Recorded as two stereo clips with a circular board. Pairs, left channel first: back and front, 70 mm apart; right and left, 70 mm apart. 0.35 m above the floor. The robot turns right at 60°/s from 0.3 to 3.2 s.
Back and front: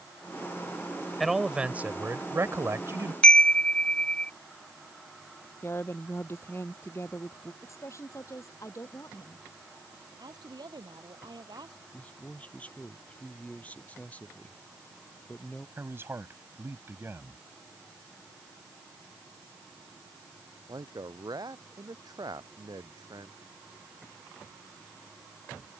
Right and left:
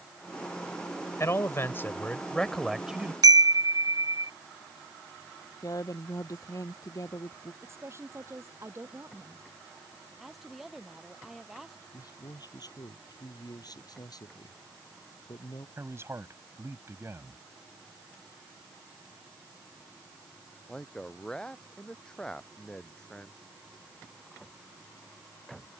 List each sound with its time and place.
1.2 s a man speaking: 90° right; by 3.1 s 25° left
3.2 s a chime: 110° left
5.6 s a woman speaking: 125° right
7.6 s a woman speaking: 140° left
10.2 s a woman speaking: 5° left
11.9 s a man speaking: 110° right
15.8 s a man speaking: 50° left
20.7 s a man speaking: 10° right